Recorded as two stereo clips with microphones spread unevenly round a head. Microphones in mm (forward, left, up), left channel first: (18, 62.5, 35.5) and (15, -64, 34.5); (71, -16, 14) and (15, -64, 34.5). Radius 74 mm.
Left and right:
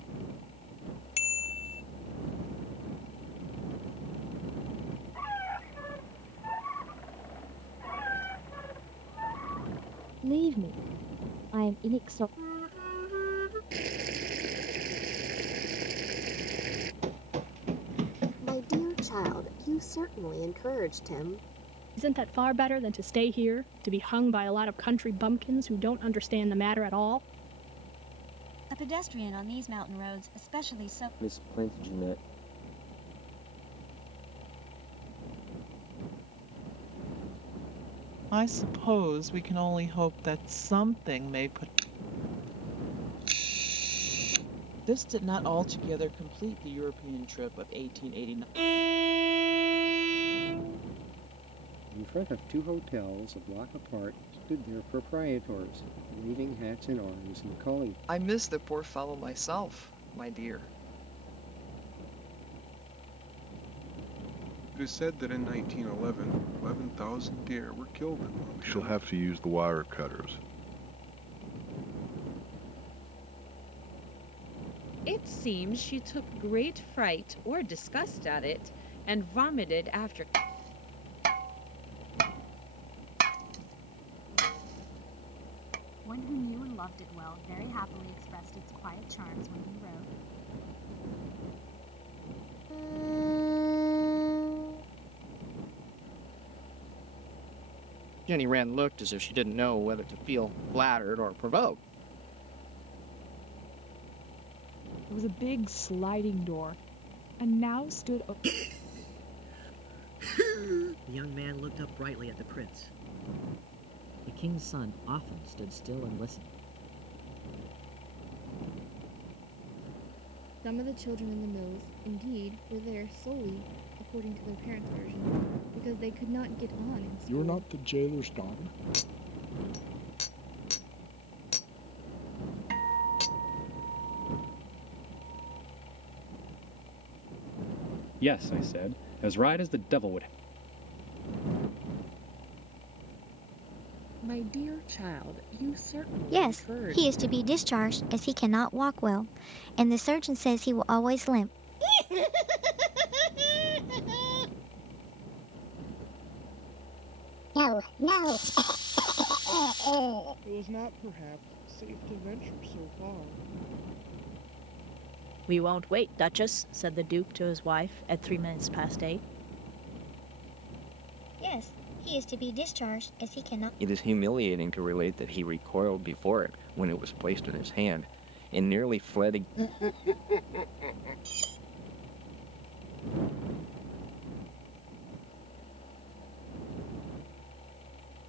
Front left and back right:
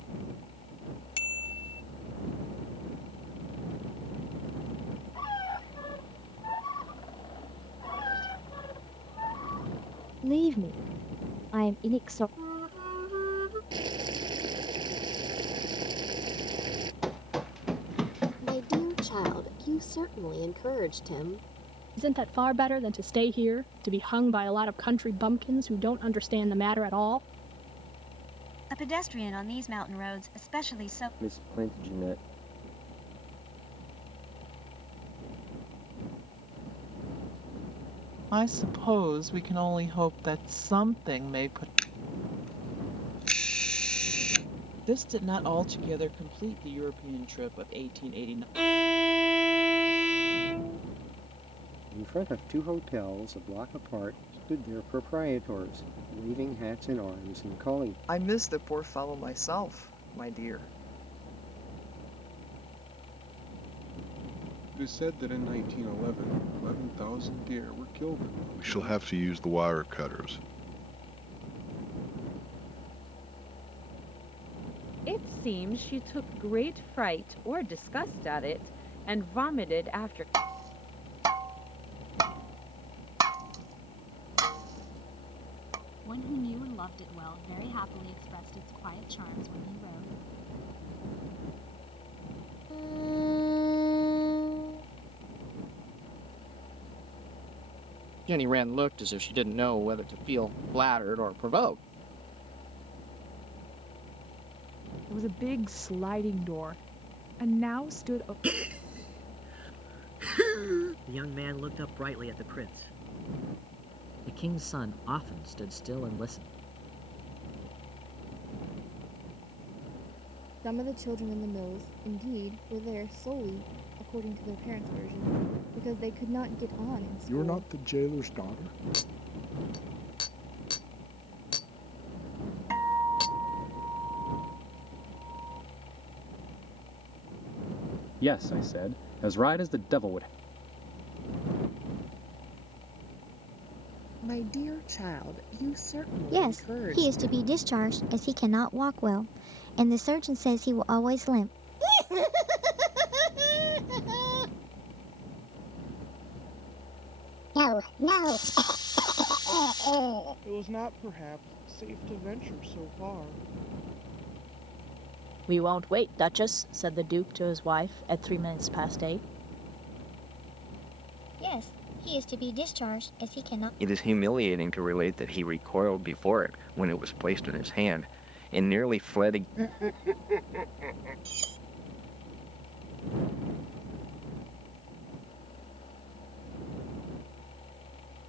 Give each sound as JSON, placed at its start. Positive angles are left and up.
{"t": 1.2, "sound": "a bicycle bell", "azimuth_deg": 45}
{"t": 5.2, "sound": "a squeak", "azimuth_deg": 15}
{"t": 10.2, "sound": "a woman speaking", "azimuth_deg": -40}
{"t": 12.4, "sound": "a flute", "azimuth_deg": -130}
{"t": 13.7, "sound": "boiling", "azimuth_deg": -120}
{"t": 17.0, "sound": "running footsteps", "azimuth_deg": -55}
{"t": 18.4, "sound": "a woman speaking", "azimuth_deg": 20}
{"t": 22.0, "sound": "a woman speaking", "azimuth_deg": -110}
{"t": 28.7, "sound": "a woman speaking", "azimuth_deg": -40}
{"t": 31.2, "sound": "a man speaking", "azimuth_deg": 145}
{"t": 38.3, "sound": "a woman speaking", "azimuth_deg": -115}
{"t": 41.8, "sound": "a camera shutter", "azimuth_deg": -40}
{"t": 44.9, "sound": "a woman speaking", "azimuth_deg": -145}
{"t": 48.5, "sound": "a violin", "azimuth_deg": -60}
{"t": 51.9, "sound": "a man speaking", "azimuth_deg": -85}
{"t": 58.1, "sound": "a woman speaking", "azimuth_deg": -5}
{"t": 64.7, "sound": "a man speaking", "azimuth_deg": 180}
{"t": 68.5, "sound": "a man speaking", "azimuth_deg": -25}
{"t": 75.1, "sound": "a woman speaking", "azimuth_deg": 105}
{"t": 80.3, "sound": "tapping", "azimuth_deg": -120}
{"t": 86.0, "sound": "a woman speaking", "azimuth_deg": 20}
{"t": 92.7, "sound": "a violin", "azimuth_deg": 20}
{"t": 98.3, "sound": "a man speaking", "azimuth_deg": -130}
{"t": 105.1, "sound": "a woman speaking", "azimuth_deg": 120}
{"t": 108.4, "sound": "a gasp", "azimuth_deg": -65}
{"t": 111.1, "sound": "a man speaking", "azimuth_deg": -75}
{"t": 114.3, "sound": "a man speaking", "azimuth_deg": -50}
{"t": 120.6, "sound": "a woman speaking", "azimuth_deg": -90}
{"t": 127.3, "sound": "a man speaking", "azimuth_deg": 55}
{"t": 128.9, "sound": "a clink", "azimuth_deg": 45}
{"t": 132.7, "sound": "a guitar", "azimuth_deg": -85}
{"t": 138.2, "sound": "a man speaking", "azimuth_deg": 70}
{"t": 144.2, "sound": "a woman speaking", "azimuth_deg": -15}
{"t": 146.3, "sound": "a woman speaking", "azimuth_deg": 180}
{"t": 151.8, "sound": "laughter", "azimuth_deg": -85}
{"t": 157.6, "sound": "a cough", "azimuth_deg": 35}
{"t": 160.4, "sound": "a woman speaking", "azimuth_deg": -60}
{"t": 165.5, "sound": "a woman speaking", "azimuth_deg": -95}
{"t": 171.4, "sound": "a woman speaking", "azimuth_deg": 50}
{"t": 173.8, "sound": "a man speaking", "azimuth_deg": -50}
{"t": 179.6, "sound": "laughter", "azimuth_deg": 135}
{"t": 181.2, "sound": "cutlery clinking", "azimuth_deg": -150}